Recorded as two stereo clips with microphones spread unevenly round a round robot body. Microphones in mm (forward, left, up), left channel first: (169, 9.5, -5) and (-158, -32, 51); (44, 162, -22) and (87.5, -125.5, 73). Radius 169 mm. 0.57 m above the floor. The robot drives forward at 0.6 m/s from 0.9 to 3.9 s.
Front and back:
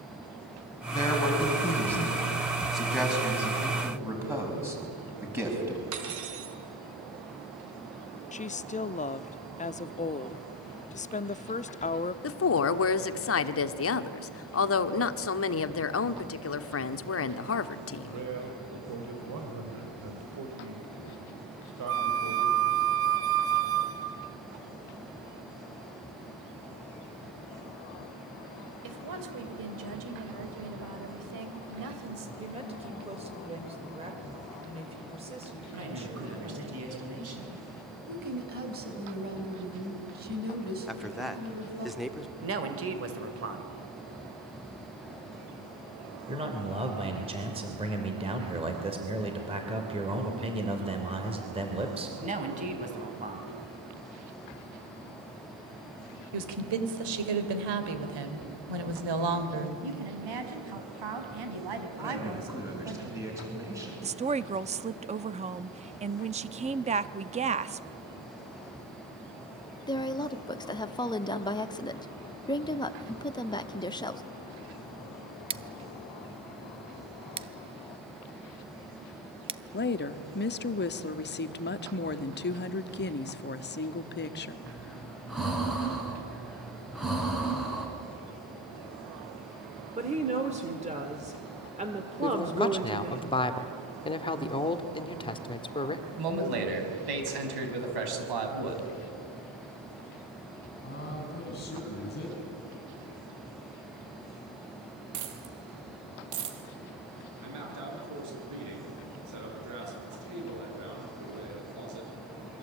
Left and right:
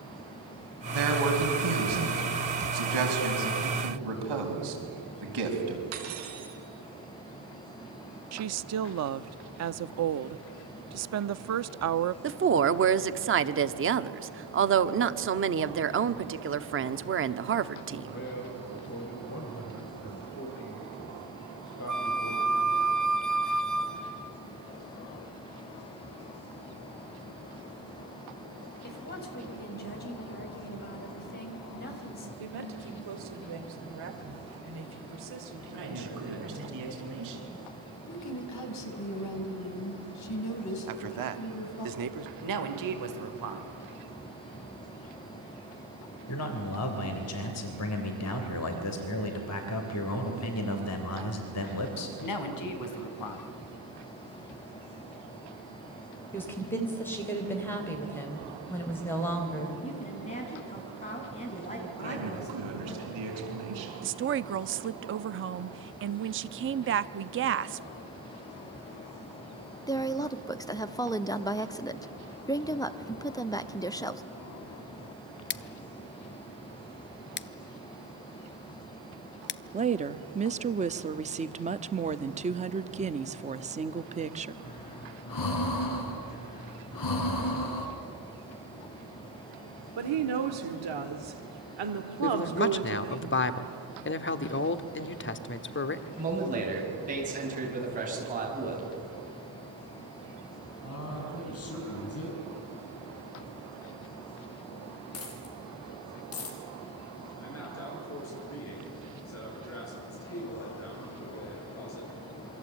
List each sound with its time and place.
0.9 s a man speaking: 70° right, 6 m; by 5.8 s 90° right, 5.5 m
5.9 s cutlery clinking: 135° right, 3.5 m
8.3 s a woman speaking: 45° right, 0.8 m
12.2 s a woman speaking: 25° right, 1.2 m
18.1 s a man speaking: 150° left, 3 m
21.9 s a flute: 155° left, 1.1 m
28.8 s a woman speaking: 150° left, 3.5 m
32.4 s a woman speaking: 95° right, 3 m
35.7 s a man speaking: 125° right, 6.5 m
38.1 s a woman speaking: 120° left, 4 m
40.9 s a man speaking: 75° right, 1.7 m
42.4 s a woman speaking: 120° right, 3 m
46.3 s a man speaking: 110° left, 3 m
52.2 s a woman speaking: 115° left, 3.5 m
56.3 s a woman speaking: 175° left, 3 m
59.8 s a woman speaking: 170° left, 4 m
62.0 s a man speaking: 90° right, 6.5 m
64.0 s a woman speaking: 110° right, 0.7 m
69.9 s a woman speaking: 60° left, 1.0 m
75.5 s scissors: 110° left, 0.6 m
79.7 s a woman speaking: straight ahead, 1.0 m
84.6 s breathing: 100° left, 4 m
90.0 s a woman speaking: 100° right, 1.8 m
92.2 s a man speaking: 75° left, 1.4 m
96.2 s a man speaking: 150° right, 5 m
100.8 s a man speaking: 70° left, 5.5 m
105.1 s a dropped coin: 150° left, 3 m
107.4 s a man speaking: 145° left, 8 m